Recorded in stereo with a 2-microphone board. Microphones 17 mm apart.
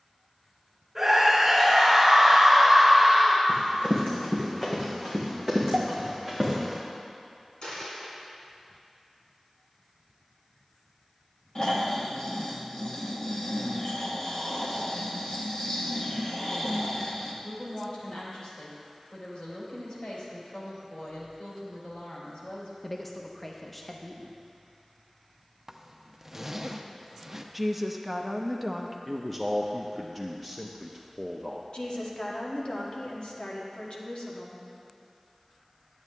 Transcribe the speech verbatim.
Reuben watched him anxiously, for there was a look in his face that troubled the boy and filled him with alarm, as well as the biggest little crayfish had beaten him. Jesus got on the donkey. It was all he could do simply to hold on. Jesus got on the donkey and started for Jerusalem.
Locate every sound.
0.9 s a scream: 20° right (ahead or behind), 2.5 m
3.5 s running footsteps: 65° left (ahead or behind), 3 m; by 6.7 s 5° left (ahead or behind), 3.5 m
5.7 s a pop: 50° right (ahead or behind), 0.8 m
7.6 s a dropped coin: 60° left (ahead or behind), 2.5 m
11.6 s snoring: 45° left (ahead or behind), 1.2 m
17.4 s a woman speaking: 80° left, 3 m
22.8 s a woman speaking: 5° left (ahead or behind), 0.6 m
25.7 s a zipper: 20° right (ahead or behind), 0.5 m
27.5 s a woman speaking: 10° right (ahead or behind), 0.6 m
29.1 s a man speaking: centre (ahead or behind), 0.5 m
31.7 s a woman speaking: 60° left (ahead or behind), 1.3 m